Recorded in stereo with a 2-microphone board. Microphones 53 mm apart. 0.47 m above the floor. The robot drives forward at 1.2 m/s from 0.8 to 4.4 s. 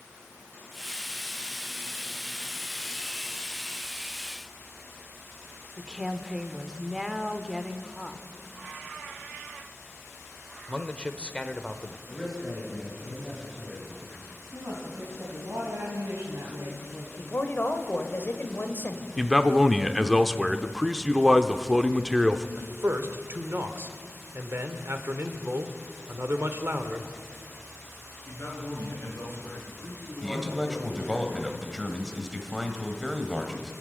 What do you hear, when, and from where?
5.8 s a woman speaking: 15° right (ahead or behind), 1.3 m
10.7 s a man speaking: 20° left (ahead or behind), 1.2 m
12.1 s a man speaking: 5° left (ahead or behind), 8 m
14.5 s a woman speaking: 60° right (ahead or behind), 3.5 m
17.2 s a woman speaking: 40° left (ahead or behind), 1.8 m
19.2 s a man speaking: 5° right (ahead or behind), 0.8 m
22.6 s a man speaking: 45° right (ahead or behind), 1.4 m
28.2 s a man speaking: 40° left (ahead or behind), 6.5 m
30.2 s a man speaking: 5° left (ahead or behind), 2.0 m